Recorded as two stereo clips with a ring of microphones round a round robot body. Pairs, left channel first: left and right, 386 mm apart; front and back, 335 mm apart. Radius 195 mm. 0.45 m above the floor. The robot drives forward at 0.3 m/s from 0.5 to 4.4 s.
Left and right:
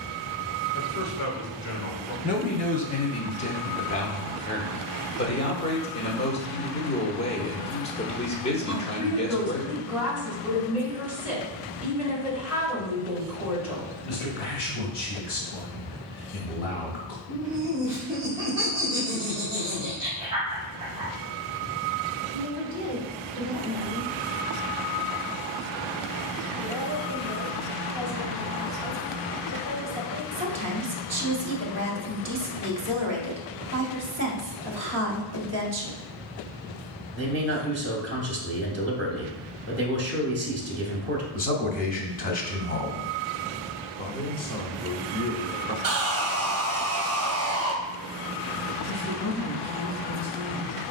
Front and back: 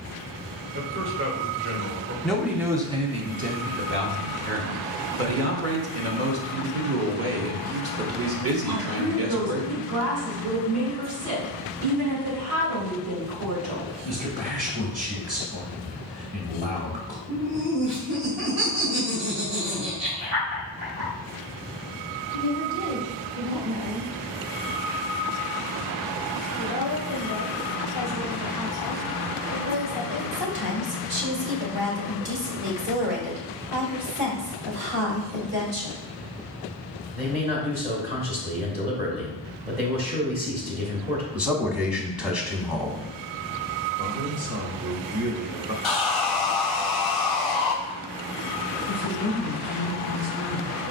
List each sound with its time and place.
0.7 s a man speaking: 135° left, 1.3 m; by 2.1 s 145° left, 1.5 m
2.2 s a man speaking: 85° left, 0.8 m; by 9.7 s 160° left, 1.0 m
8.7 s a woman speaking: 175° right, 2 m
14.0 s a man speaking: 115° left, 1.3 m
17.3 s laughter: 170° right, 1.9 m
22.3 s a woman speaking: 160° left, 1.7 m
26.6 s a woman speaking: 160° right, 1.6 m
30.3 s a woman speaking: 145° right, 1.2 m
37.1 s a man speaking: 130° right, 1.1 m
41.3 s a man speaking: 100° left, 0.8 m
44.0 s a man speaking: 150° left, 0.7 m
45.8 s sawing: 90° right, 0.8 m
48.9 s a woman speaking: 140° right, 1.0 m